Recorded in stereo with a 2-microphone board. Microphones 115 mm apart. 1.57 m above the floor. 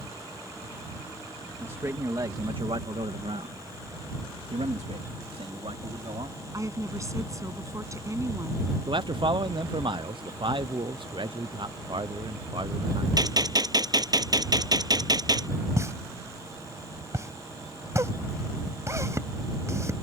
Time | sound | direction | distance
1.6 | a man speaking | 20° right (ahead or behind) | ?
6.5 | a woman speaking | 25° right (ahead or behind) | ?
8.9 | a man speaking | 50° right (ahead or behind) | ?
13.2 | a gunshot | 35° right (ahead or behind) | ?
15.8 | a pop | 25° right (ahead or behind) | ?